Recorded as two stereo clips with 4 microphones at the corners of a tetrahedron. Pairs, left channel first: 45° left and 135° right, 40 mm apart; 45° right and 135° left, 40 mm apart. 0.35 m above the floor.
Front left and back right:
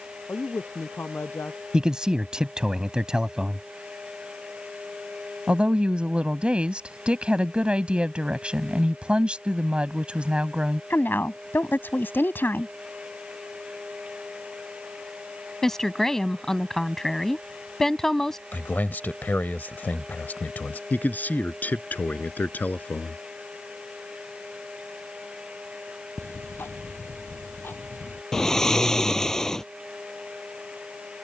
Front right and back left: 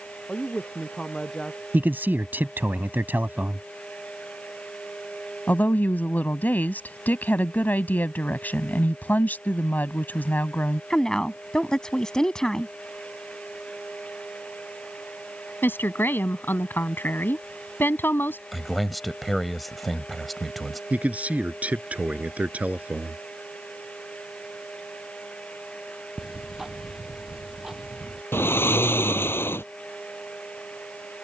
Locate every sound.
0.3 s a woman speaking: 30° left
1.7 s a man speaking: 155° left
5.5 s a woman speaking: 75° right
10.9 s a woman speaking: 30° left
15.6 s a woman speaking: 35° right
18.5 s a man speaking: 45° left
20.9 s a man speaking: 85° left
26.2 s ticking: 60° left
28.3 s snoring: 30° right